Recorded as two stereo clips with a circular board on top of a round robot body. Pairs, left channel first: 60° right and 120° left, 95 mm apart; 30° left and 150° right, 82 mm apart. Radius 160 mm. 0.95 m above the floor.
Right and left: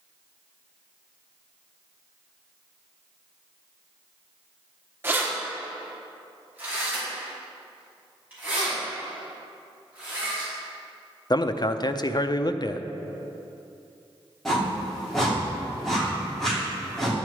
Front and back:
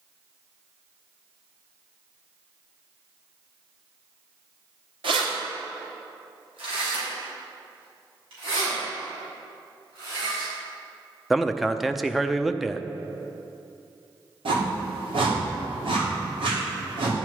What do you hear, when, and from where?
5.0 s keys jangling: 170° right, 1.7 m; by 10.5 s 165° right, 9 m
11.3 s a man speaking: 60° right, 0.8 m
14.4 s a whoosh: 145° right, 2.5 m